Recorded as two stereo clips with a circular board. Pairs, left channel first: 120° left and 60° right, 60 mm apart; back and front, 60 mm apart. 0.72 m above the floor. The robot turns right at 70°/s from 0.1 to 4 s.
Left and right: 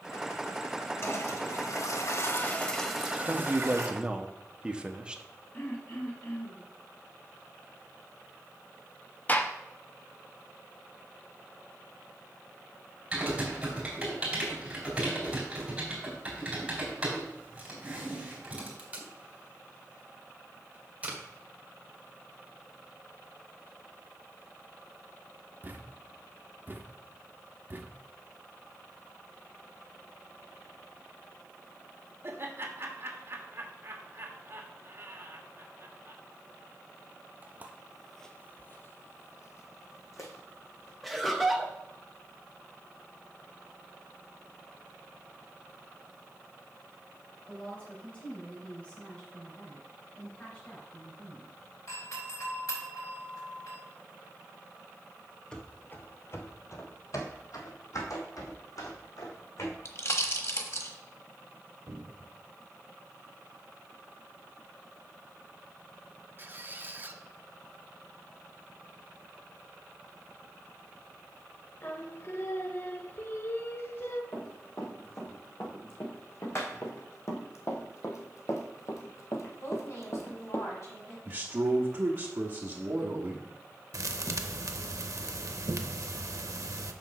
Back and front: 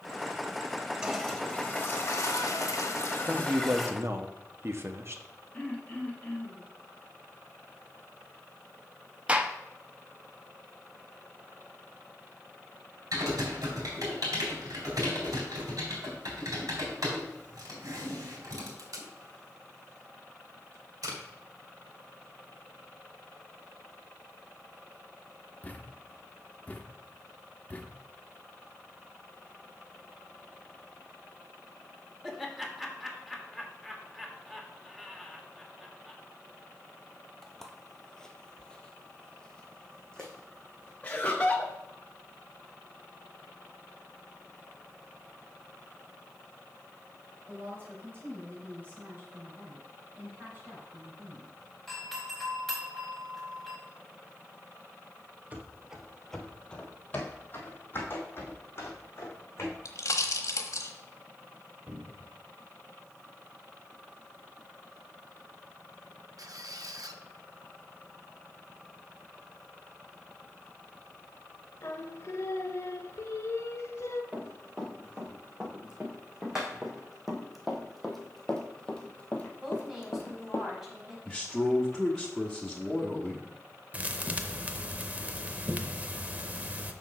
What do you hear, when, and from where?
1.0 s a toilet flushing: 75° left, 1.0 m; by 3.9 s 85° right, 1.0 m
3.3 s a man speaking: 50° right, 0.8 m; by 5.2 s 5° left, 0.8 m
5.5 s throat clearing: 120° left, 1.6 m
9.3 s a gunshot: 65° left, 0.6 m
13.1 s typing on a keyboard: 10° left, 3.5 m
18.8 s tape being pulled: 5° left, 1.6 m
25.6 s a thud: 115° right, 0.7 m
32.2 s laughter: 85° right, 1.4 m
37.4 s footsteps: 95° right, 0.9 m; by 40.9 s 100° left, 2.5 m
41.0 s laughter: 150° right, 0.7 m
47.5 s a woman speaking: 50° left, 3 m
51.9 s a doorbell: 95° left, 4 m
55.5 s running footsteps: 50° left, 0.9 m; by 59.8 s 135° left, 3 m
59.9 s a pop: 155° left, 1.1 m
61.9 s a cupboard door: 65° right, 2 m
66.4 s a squeak: 5° right, 0.6 m
71.8 s singing: 155° left, 0.6 m
74.3 s running footsteps: 70° left, 3.5 m; by 80.6 s 150° left, 1.2 m
79.6 s a woman speaking: 90° left, 4 m
81.2 s a man speaking: 95° right, 1.0 m
83.9 s a thud: 60° right, 0.7 m